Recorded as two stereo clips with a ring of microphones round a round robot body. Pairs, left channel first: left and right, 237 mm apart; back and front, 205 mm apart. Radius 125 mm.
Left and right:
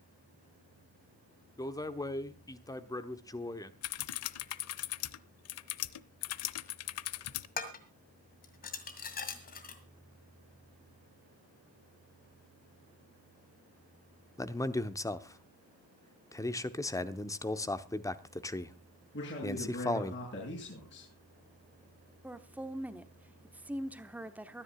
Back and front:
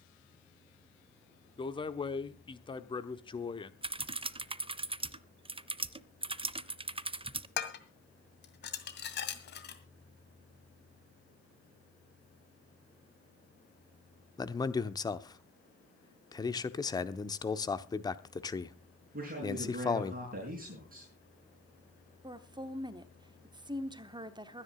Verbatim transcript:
Go thy way, eat thy bread with joy, and let him undo himself. Teddy shook his head and then stole softly back to the tree. Nancy following. For a full minute, it seemed to her that her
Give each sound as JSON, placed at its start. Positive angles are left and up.
{"t": 1.6, "sound": "a man speaking", "azimuth_deg": 145, "distance_m": 1.1}
{"t": 3.8, "sound": "typing on a keyboard", "azimuth_deg": 65, "distance_m": 0.7}
{"t": 7.6, "sound": "dishes clattering", "azimuth_deg": 145, "distance_m": 2.0}
{"t": 14.4, "sound": "a man speaking", "azimuth_deg": 145, "distance_m": 0.8}
{"t": 19.1, "sound": "a man speaking", "azimuth_deg": 45, "distance_m": 6.0}
{"t": 22.2, "sound": "a woman speaking", "azimuth_deg": -15, "distance_m": 1.0}